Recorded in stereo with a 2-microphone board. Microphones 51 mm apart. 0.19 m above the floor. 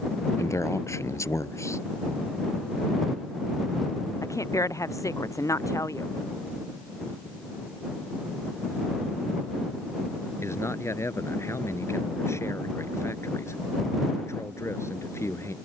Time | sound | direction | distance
0.4 | a man speaking | 70° left (ahead or behind) | ?
4.2 | a woman speaking | 85° left | ?
10.4 | a man speaking | 60° left (ahead or behind) | ?